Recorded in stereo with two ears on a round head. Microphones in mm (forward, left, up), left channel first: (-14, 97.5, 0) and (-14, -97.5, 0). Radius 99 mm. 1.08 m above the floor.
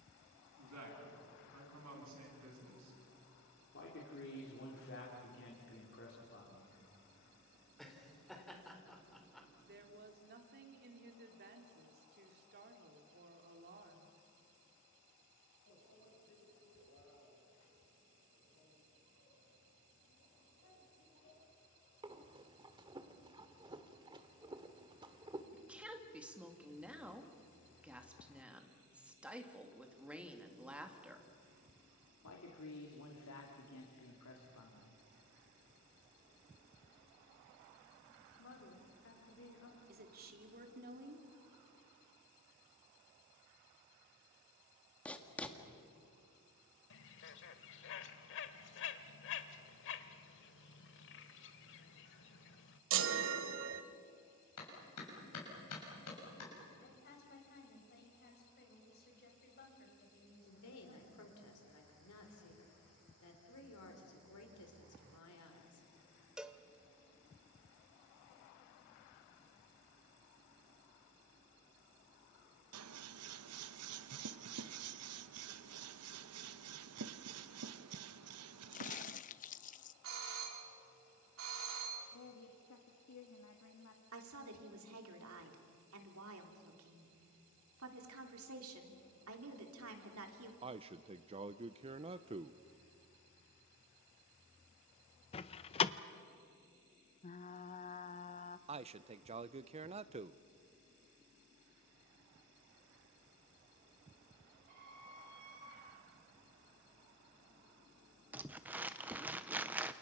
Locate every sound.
0.6 s a woman speaking: 80° right, 9.5 m
3.7 s a man speaking: 50° left (ahead or behind), 3.5 m
7.8 s laughter: centre (ahead or behind), 4.5 m
9.6 s a woman speaking: 50° right (ahead or behind), 2.5 m
15.7 s a microwave: 70° left (ahead or behind), 7 m
22.0 s breathing: 20° right (ahead or behind), 1.6 m
25.5 s a woman speaking: 5° right (ahead or behind), 2.5 m
32.2 s a man speaking: 80° left, 2.5 m
38.4 s a woman speaking: 65° left (ahead or behind), 2.5 m
39.9 s a woman speaking: 45° right (ahead or behind), 2.5 m
45.0 s writing: 5° left (ahead or behind), 1.6 m
46.9 s a bird: 60° left (ahead or behind), 1.3 m
52.9 s a chime: 65° right (ahead or behind), 1.6 m
54.6 s a clap: 85° left, 7 m
56.8 s a woman speaking: 50° left (ahead or behind), 5 m
60.4 s a woman speaking: 75° left (ahead or behind), 4.5 m
66.4 s a cowbell: 5° right (ahead or behind), 1.2 m
72.7 s scissors: 80° right, 0.7 m
78.7 s a crack: 35° left (ahead or behind), 0.6 m
80.0 s a doorbell: 65° right (ahead or behind), 3.5 m
82.1 s a woman speaking: 80° left, 2.0 m
84.1 s a woman speaking: 70° right (ahead or behind), 3 m
90.6 s a man speaking: 25° right (ahead or behind), 0.5 m
95.3 s a door slam: 25° left (ahead or behind), 0.6 m
97.2 s frying: 35° left (ahead or behind), 0.7 m
98.7 s a man speaking: 30° right (ahead or behind), 0.5 m
104.7 s a squeak: 40° right (ahead or behind), 8 m
108.3 s crumpling: 10° right (ahead or behind), 0.8 m